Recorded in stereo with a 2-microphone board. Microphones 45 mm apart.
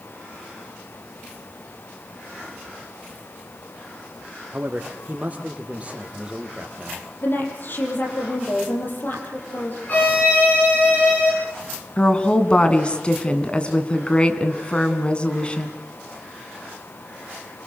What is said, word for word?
However, he must think of himself and his own craft now. The next, she was at the windows and the slats were closed. Her whole body stiffened as with a great and firm resolution.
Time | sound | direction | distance
4.5 | a man speaking | 40° right (ahead or behind) | 4.5 m
7.2 | a woman speaking | 45° left (ahead or behind) | 6.5 m
9.9 | a violin | 35° left (ahead or behind) | 8.5 m
12.0 | a woman speaking | 25° left (ahead or behind) | 2 m